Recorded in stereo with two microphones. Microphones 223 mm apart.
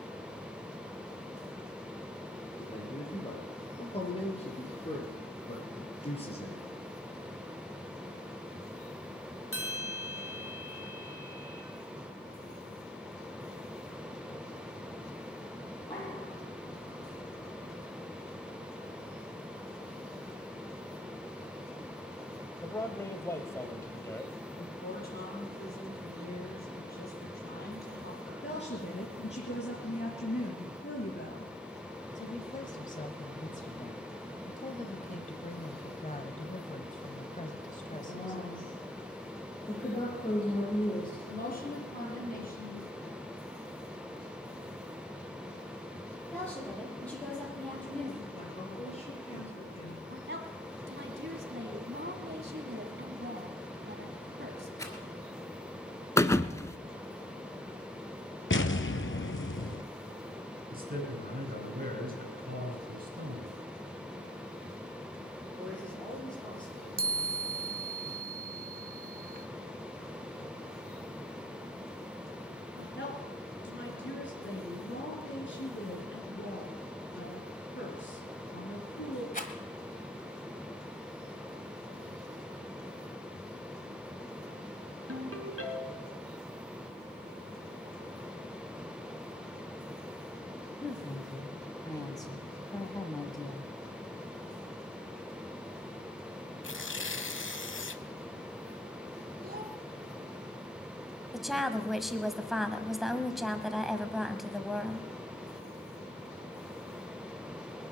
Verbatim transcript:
A combination of the three, but it reduces it. The broad ring of light fell into the dark. Photon is in years, just trying to help. Belle should get it, and she goes up in the afternoon. Will you, Belle? So he forced himself in the midst of them. He told her he came to bring them to God and deliverance from the present distresses. He could not close more ears. Motion of condemnation. Belle should get it, and she goes up in the afternoon. Hopefully she'll care for you. No, my dearest lady, no way she lived in the world. First. It's different. Where is it? Oh, it's stone. Where is this always house? No, my dearest lady, long may she live and long. My purse, my fool. Answer. Go ahead, my dear. The child of which she was the father was the only child that I ever brought into the world.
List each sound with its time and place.
2.6 s a man speaking: 25° left (ahead or behind), 5 m
9.5 s a bell: 70° left (ahead or behind), 4 m
15.8 s knocking: 20° left (ahead or behind), 7.5 m
22.6 s a man speaking: 10° left (ahead or behind), 1.3 m
24.6 s a woman speaking: 40° left (ahead or behind), 7.5 m
28.4 s a woman speaking: 55° left (ahead or behind), 3 m
32.1 s a woman speaking: 35° left (ahead or behind), 1.1 m
37.9 s a woman speaking: 20° left (ahead or behind), 6 m
41.3 s a woman speaking: 40° left (ahead or behind), 6.5 m
46.3 s a woman speaking: 5° left (ahead or behind), 7.5 m
48.4 s a woman speaking: 30° left (ahead or behind), 5 m
50.1 s a woman speaking: 55° right (ahead or behind), 1.9 m
54.8 s a rattle: 15° left (ahead or behind), 2.5 m
56.2 s a thud: 15° left (ahead or behind), 0.8 m
58.5 s an explosion: 60° left (ahead or behind), 1.2 m
60.7 s a man speaking: 45° right (ahead or behind), 3.5 m
65.6 s a man speaking: 5° left (ahead or behind), 8.5 m
67.0 s a chime: 40° right (ahead or behind), 0.7 m
72.8 s a woman speaking: 55° left (ahead or behind), 4 m
79.3 s a rattle: 35° left (ahead or behind), 1.6 m
85.1 s a ringtone: 70° right (ahead or behind), 2.5 m
90.8 s a woman speaking: 15° left (ahead or behind), 1.3 m
96.6 s tearing paper: 60° left (ahead or behind), 0.6 m
99.4 s a child speaking: 40° right (ahead or behind), 1.7 m
101.3 s a woman speaking: centre (ahead or behind), 1.3 m